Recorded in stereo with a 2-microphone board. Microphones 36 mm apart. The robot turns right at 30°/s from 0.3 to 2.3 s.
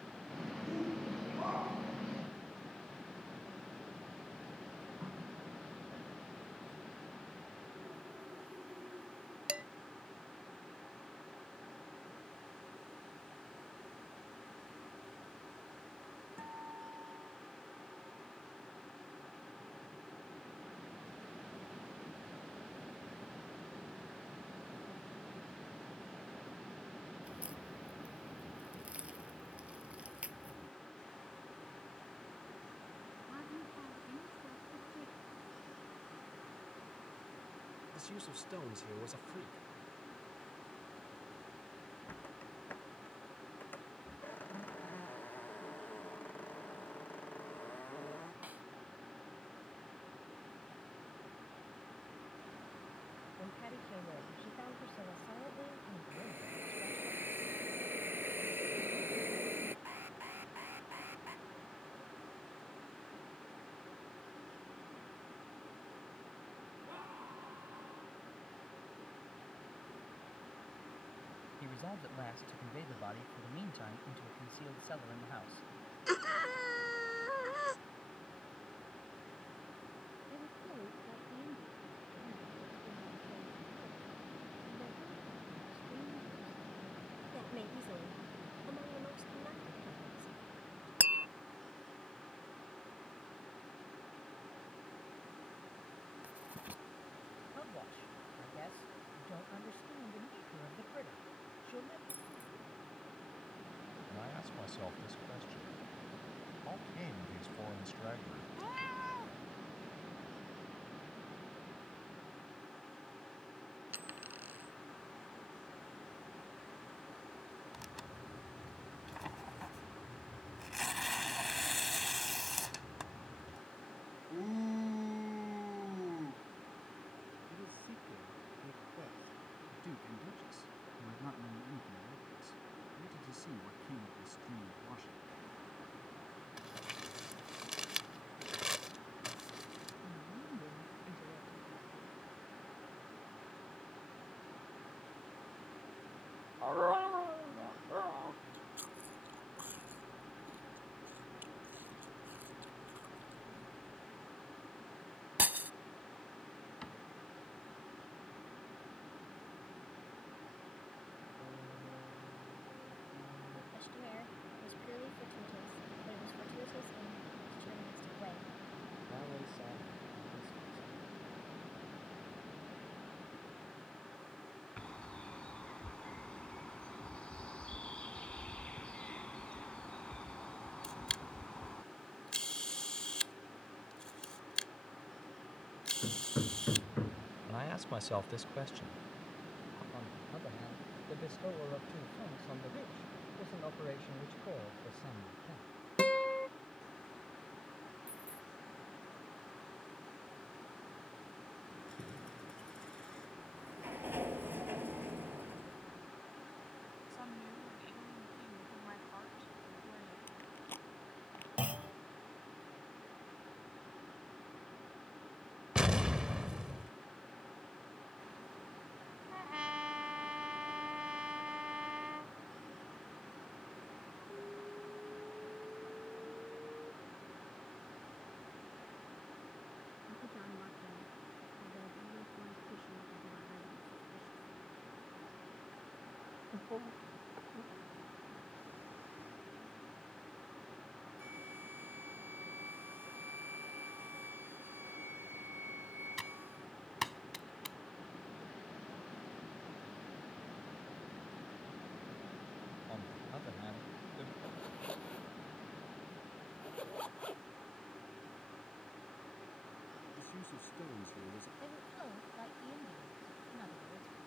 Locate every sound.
0.7 s a shout: 170° right; by 2.1 s 130° right
5.0 s a running tap: 50° right (ahead or behind)
9.5 s dishes clattering: 40° right (ahead or behind)
16.4 s a guitar: 80° right
27.2 s a crack: 35° right (ahead or behind)
33.3 s a woman speaking: 15° right (ahead or behind)
37.9 s a man speaking: 20° right (ahead or behind)
42.1 s a squeak: 55° left (ahead or behind)
48.4 s a snare drum: 55° right (ahead or behind)
53.4 s a woman speaking: 45° left (ahead or behind)
56.1 s a hiss: 75° right (ahead or behind)
59.9 s an alarm: 75° right (ahead or behind)
66.9 s a scream: 85° right
71.6 s a man speaking: 45° left (ahead or behind)
76.1 s a scream: 5° left (ahead or behind)
80.3 s a woman speaking: 30° right (ahead or behind)
87.3 s a woman speaking: 35° right (ahead or behind)
91.0 s tapping: 60° right (ahead or behind)
96.2 s writing: 55° right (ahead or behind)
97.5 s a man speaking: 45° left (ahead or behind)
102.1 s keys jangling: 70° left (ahead or behind)
104.1 s a man speaking: 20° left (ahead or behind)
108.6 s a cat meowing: 10° right (ahead or behind)
113.9 s a dropped coin: 75° right (ahead or behind)
117.7 s tearing paper: centre (ahead or behind)
123.0 s chopping: 15° right (ahead or behind)
124.3 s a shout: 5° right (ahead or behind)
127.5 s a man speaking: 60° right (ahead or behind)
129.7 s a man speaking: 10° right (ahead or behind)
136.6 s crumpling: 15° right (ahead or behind)
140.0 s a woman speaking: 20° right (ahead or behind)
146.6 s a dog barking: 55° right (ahead or behind)
148.4 s chewing: 60° right (ahead or behind)
155.4 s breaking glass: 65° right (ahead or behind)
156.8 s a cupboard door: 20° left (ahead or behind)
161.4 s a piano: 65° right (ahead or behind)
163.7 s a woman speaking: 50° left (ahead or behind)
169.1 s a man speaking: 25° right (ahead or behind)
174.8 s a bird: 35° left (ahead or behind)
180.8 s a camera shutter: 20° left (ahead or behind)
186.0 s hammering: 55° left (ahead or behind)
187.5 s a man speaking: 5° right (ahead or behind)
189.9 s a man speaking: 30° left (ahead or behind)
196.0 s a guitar: 30° left (ahead or behind)
198.1 s a dropped coin: 40° right (ahead or behind)
201.7 s keys jangling: 20° left (ahead or behind)
203.4 s a sliding door: 80° right
207.1 s a woman speaking: 5° right (ahead or behind)
210.3 s crushing: 85° left
211.6 s a clunk: 50° right (ahead or behind)
215.8 s an explosion: 20° right (ahead or behind)
219.3 s a trumpet: 25° right (ahead or behind)
224.3 s an alarm: 10° right (ahead or behind)
230.1 s a woman speaking: 10° right (ahead or behind)
236.2 s laughter: 65° right (ahead or behind)
241.2 s a flute: 80° right
246.2 s typing on a keyboard: 5° left (ahead or behind)
252.9 s a man speaking: 15° left (ahead or behind)
254.4 s a zipper: 35° left (ahead or behind)
260.1 s a man speaking: 75° left (ahead or behind)
261.6 s a woman speaking: 15° left (ahead or behind)